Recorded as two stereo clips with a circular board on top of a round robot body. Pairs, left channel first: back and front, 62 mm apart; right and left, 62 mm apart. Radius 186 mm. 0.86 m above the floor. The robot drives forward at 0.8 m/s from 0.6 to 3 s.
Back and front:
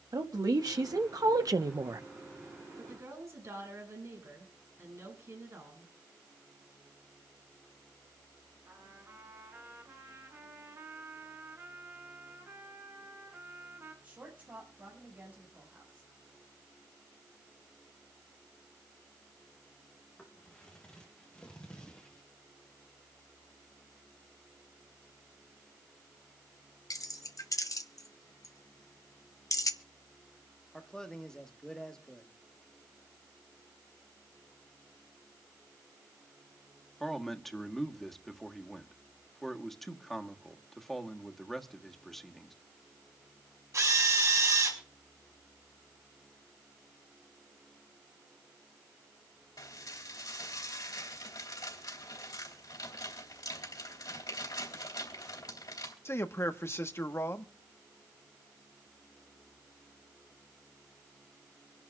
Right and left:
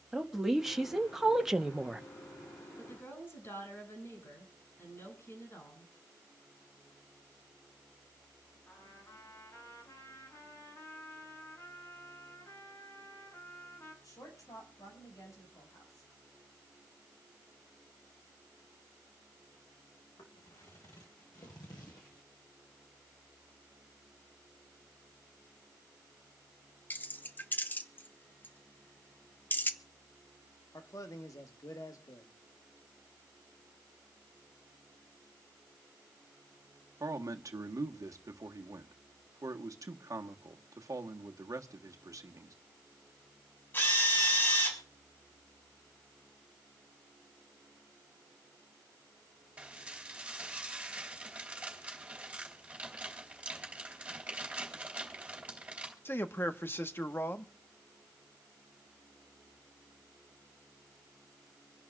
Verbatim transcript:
I don't believe she's in college anymore. But the girl is the daughter of a neighbor and no kin at all. Short Trot brought him again to the Hull House. Our clothing is as good as good. Carl meant to remove this before he went, for it was too comical to fall in with the rest of his proceedings. Say a prayer for Sister Rob.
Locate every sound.
0.1 s a woman speaking: 5° left, 1.7 m; by 2.0 s 15° left, 0.7 m
2.8 s a woman speaking: 40° right, 8.5 m
8.7 s a trumpet: 50° right, 9 m
14.0 s a woman speaking: 65° right, 6.5 m
20.2 s footsteps: 105° right, 3.5 m; by 22.2 s 110° right, 1.5 m
26.9 s keys jangling: 150° right, 0.9 m
30.7 s a man speaking: 100° right, 1.6 m
37.0 s a man speaking: 95° left, 1.5 m
43.7 s a drill: 35° right, 5.5 m
49.6 s dishes clattering: 165° left, 3.5 m
56.0 s a man speaking: 140° right, 1.4 m